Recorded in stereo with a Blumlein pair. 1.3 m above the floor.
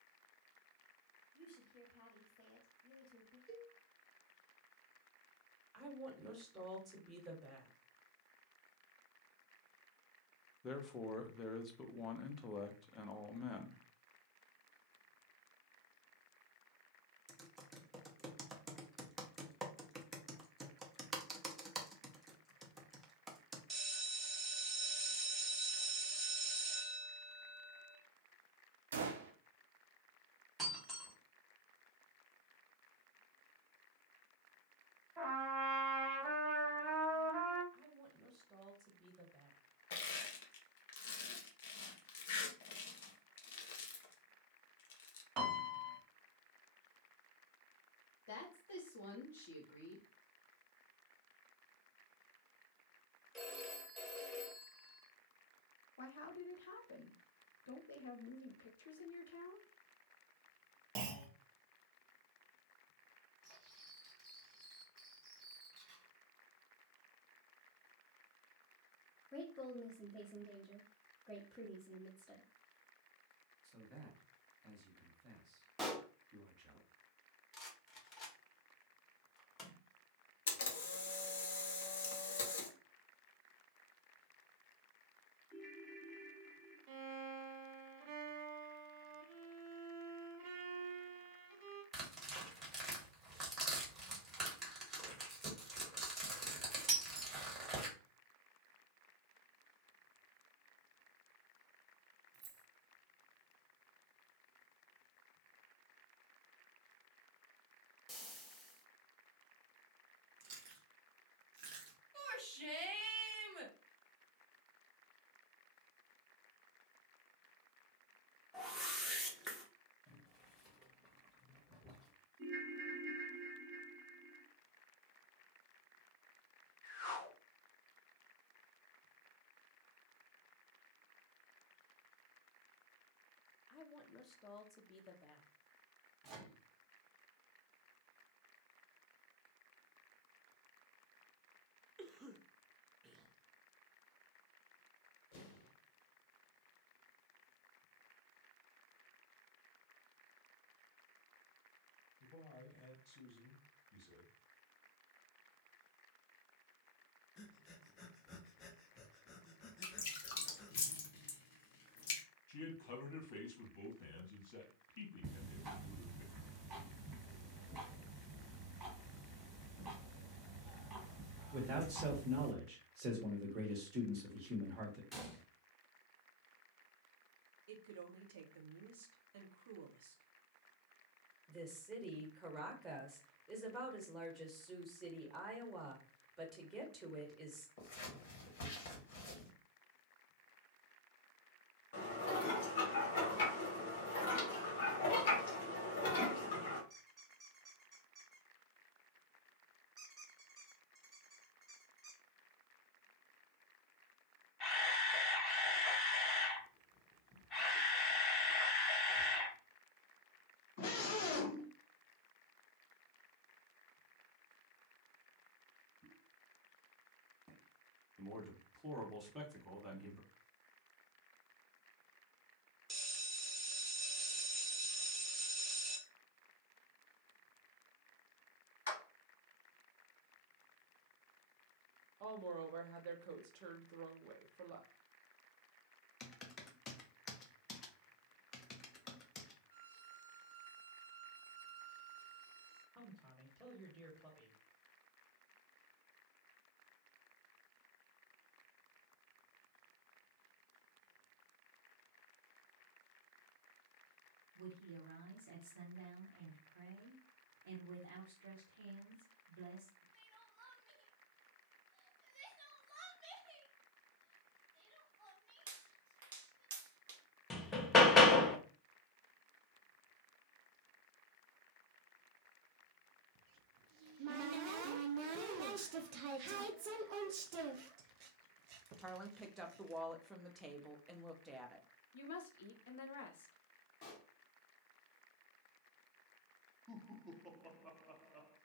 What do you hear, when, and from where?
1.3 s a woman speaking: 45° left, 1.1 m
3.5 s a cowbell: 15° right, 1.0 m
5.7 s a woman speaking: 20° right, 1.1 m
10.6 s a man speaking: 25° left, 0.6 m
17.3 s typing on a keyboard: 15° right, 0.7 m
23.7 s a bell: 15° right, 1.4 m
28.9 s a gunshot: 65° right, 0.5 m
30.6 s breaking glass: 5° right, 1.3 m
35.2 s a trumpet: 10° right, 1.3 m
37.7 s a woman speaking: 15° right, 1.3 m
39.9 s crushing: 55° left, 0.5 m
45.4 s a piano: 35° right, 1.0 m
48.3 s a woman speaking: 55° left, 0.7 m
53.3 s a phone ringing: 5° left, 1.0 m
56.0 s a woman speaking: 70° left, 0.5 m
61.0 s a clunk: 45° right, 0.7 m
63.4 s cutlery clinking: 30° right, 1.2 m
69.3 s a woman speaking: 5° left, 0.8 m
73.6 s a man speaking: 35° right, 1.1 m
75.8 s a pop: 5° right, 0.7 m
77.5 s a rattle: 25° left, 0.9 m
80.5 s a camera shutter: 60° left, 0.7 m
85.5 s a ringtone: 5° right, 0.9 m
86.9 s a violin: 45° right, 0.6 m
91.9 s tearing paper: 15° right, 1.3 m
96.9 s breaking glass: 15° right, 1.5 m
102.3 s keys jangling: 35° right, 0.6 m
108.1 s frying: straight ahead, 0.6 m
110.4 s chewing: 45° right, 0.8 m
112.1 s a shout: 15° right, 1.4 m
118.5 s a whoosh: 5° left, 0.9 m
120.1 s boiling: 20° left, 1.0 m
122.4 s a ringtone: 35° right, 1.0 m
126.8 s a whoosh: 45° left, 0.9 m
133.7 s a woman speaking: 25° left, 0.7 m
136.2 s a microwave: 25° right, 0.9 m
142.0 s a cough: 15° right, 0.5 m
145.3 s an explosion: 45° left, 1.0 m
152.2 s a man speaking: 50° left, 1.1 m
157.4 s breathing: 30° left, 0.6 m
159.8 s dripping: 50° left, 0.7 m
162.5 s a man speaking: 50° left, 1.2 m
165.2 s ticking: 15° right, 1.4 m
171.5 s a man speaking: 30° right, 1.0 m
175.1 s a gunshot: 10° right, 1.1 m
177.7 s a woman speaking: 60° right, 0.6 m
181.5 s a woman speaking: 15° right, 1.2 m
187.8 s scissors: 55° left, 1.1 m
191.9 s dishes clattering: 55° left, 1.0 m
196.9 s a squeak: 20° right, 1.4 m
204.6 s a camera shutter: 15° left, 0.8 m
210.8 s a scream: 55° left, 0.8 m
216.0 s a pop: 15° right, 1.5 m
218.2 s a man speaking: straight ahead, 1.2 m
222.9 s a bell: 15° right, 1.1 m
228.9 s a clap: 65° left, 0.9 m
232.2 s a woman speaking: 45° right, 0.6 m
236.2 s typing on a keyboard: 25° left, 0.6 m
239.7 s a violin: 65° right, 0.7 m
242.9 s a man speaking: 10° right, 1.2 m
254.6 s a woman speaking: 65° right, 0.8 m
260.1 s crying: 15° right, 1.4 m
265.7 s a pop: 60° right, 0.8 m
267.5 s hammering: 15° left, 0.5 m
273.4 s a cupboard door: 45° right, 0.5 m
279.0 s a woman speaking: 15° right, 0.7 m
282.1 s a woman speaking: 60° left, 0.6 m
284.0 s a pop: 35° left, 0.9 m
286.9 s laughter: 15° right, 0.8 m